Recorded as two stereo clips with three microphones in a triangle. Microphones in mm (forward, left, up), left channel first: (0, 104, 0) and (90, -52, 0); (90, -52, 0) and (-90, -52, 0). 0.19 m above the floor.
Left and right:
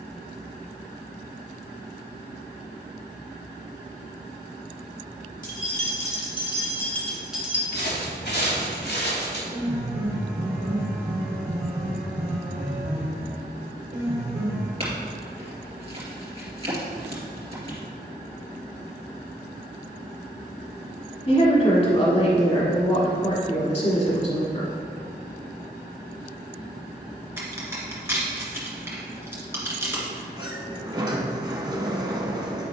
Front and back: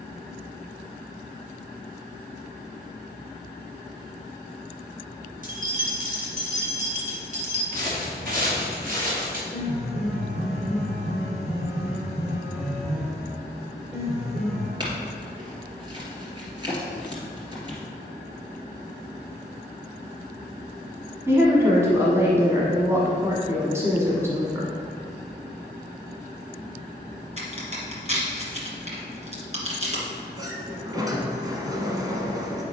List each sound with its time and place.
5.4 s keys jangling: 150° left, 2 m; by 7.6 s 135° right, 1.8 m
7.7 s footsteps: 145° left, 2.5 m; by 9.4 s 140° left, 3.5 m
9.5 s a piano: 95° right, 2.5 m
14.8 s a clink: 115° right, 2 m
21.3 s a woman speaking: 120° left, 1.1 m
27.4 s a crack: 135° right, 2.0 m
30.4 s a sliding door: 115° right, 1.1 m